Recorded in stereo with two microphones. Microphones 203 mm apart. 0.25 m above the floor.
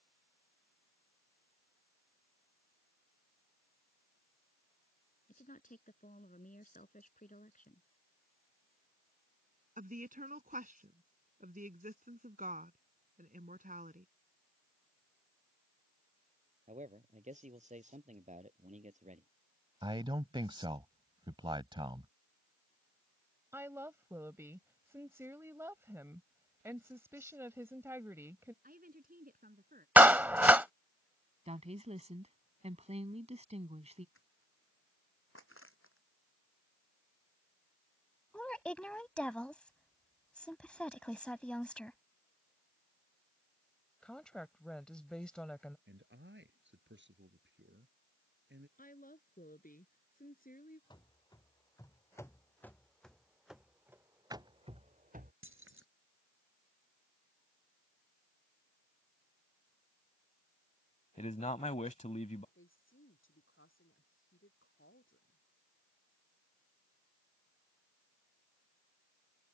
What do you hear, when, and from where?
5.3 s a woman speaking: 40° left (ahead or behind)
9.8 s a woman speaking: 40° right (ahead or behind)
16.7 s a man speaking: 35° right (ahead or behind)
19.8 s a man speaking: 20° right (ahead or behind)
23.5 s a woman speaking: 10° right (ahead or behind)
28.6 s a woman speaking: 45° right (ahead or behind)
30.0 s a clap: 10° right (ahead or behind)
31.5 s a woman speaking: 30° right (ahead or behind)
34.1 s crushing: 75° left (ahead or behind)
38.3 s a woman speaking: 5° left (ahead or behind)
44.0 s a woman speaking: 5° left (ahead or behind)
45.9 s a man speaking: 60° right (ahead or behind)
48.8 s a woman speaking: 40° left (ahead or behind)
50.9 s running footsteps: 20° left (ahead or behind); by 55.3 s 45° right (ahead or behind)
55.4 s keys jangling: 75° right (ahead or behind)
61.2 s a man speaking: 35° left (ahead or behind)
62.5 s a woman speaking: 70° left (ahead or behind)